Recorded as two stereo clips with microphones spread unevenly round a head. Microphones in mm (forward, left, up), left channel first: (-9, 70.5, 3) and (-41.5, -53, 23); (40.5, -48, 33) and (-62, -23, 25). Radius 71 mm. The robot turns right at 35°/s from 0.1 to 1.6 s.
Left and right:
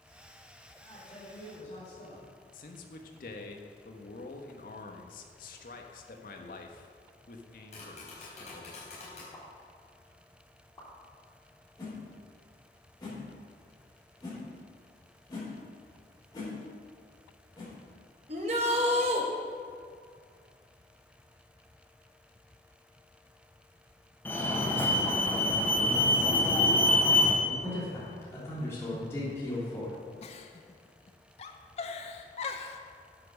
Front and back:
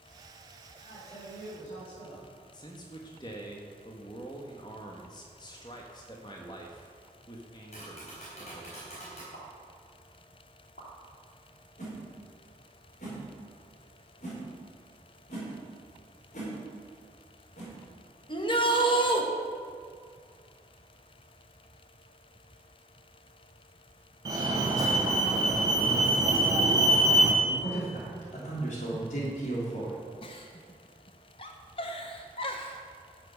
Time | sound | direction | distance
0.8 | a man speaking | 5° left | 5.5 m
2.5 | a man speaking | 45° left | 1.3 m
7.7 | tapping | 30° left | 4 m
9.3 | a pop | 5° left | 3 m
11.8 | a whoosh | 10° left | 5 m
18.3 | a shout | 55° right | 1.8 m
24.2 | a fire alarm | 135° left | 1.9 m
27.4 | a man speaking | straight ahead | 3.5 m
30.2 | a giggle | 35° left | 0.8 m